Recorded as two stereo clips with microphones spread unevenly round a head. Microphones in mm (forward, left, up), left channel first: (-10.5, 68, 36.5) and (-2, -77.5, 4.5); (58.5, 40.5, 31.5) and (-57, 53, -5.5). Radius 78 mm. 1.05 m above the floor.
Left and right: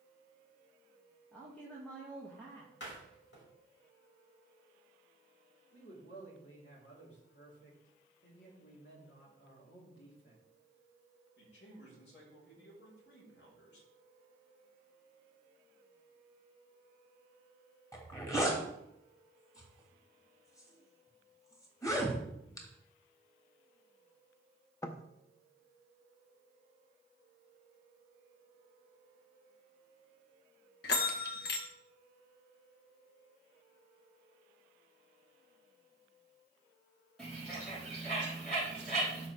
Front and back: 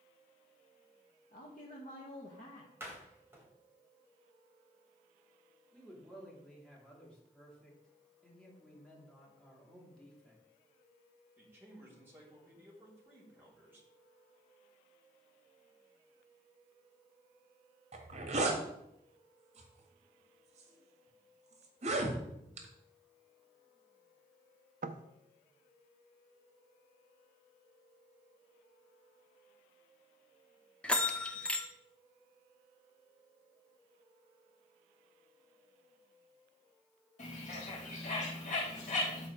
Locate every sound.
1.3 s a man speaking: 5° left, 1.5 m
2.8 s a door slam: 100° left, 3 m
5.7 s a man speaking: 80° left, 3 m
11.4 s a man speaking: 105° left, 3 m
17.9 s a zipper: 165° left, 1.6 m
24.8 s knocking: 160° left, 0.6 m
30.8 s a bell: 80° left, 1.0 m
37.2 s a bird: 5° left, 4.5 m